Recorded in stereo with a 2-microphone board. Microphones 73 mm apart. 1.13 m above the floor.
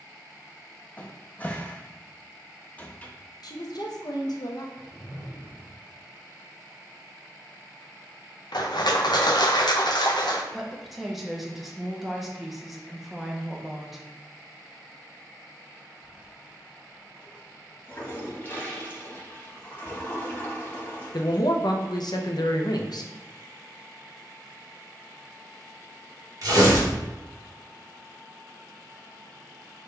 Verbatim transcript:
She was just going through a lot. Cut the potatoes into small diced pieces and fry in hot lard. There were more possibly secondary rings.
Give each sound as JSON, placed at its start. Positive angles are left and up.
{"t": 1.0, "sound": "a cupboard door", "side_deg": 20, "distance_m": 0.5}
{"t": 3.4, "sound": "a woman speaking", "side_deg": 65, "distance_m": 0.7}
{"t": 4.8, "sound": "a whoosh", "side_deg": 50, "distance_m": 1.4}
{"t": 8.5, "sound": "crushing", "side_deg": 75, "distance_m": 0.5}
{"t": 10.5, "sound": "a woman speaking", "side_deg": 0, "distance_m": 0.7}
{"t": 16.0, "sound": "a toilet flushing", "side_deg": 25, "distance_m": 1.1}
{"t": 21.1, "sound": "a man speaking", "side_deg": 65, "distance_m": 0.6}
{"t": 26.4, "sound": "tearing paper", "side_deg": -50, "distance_m": 1.4}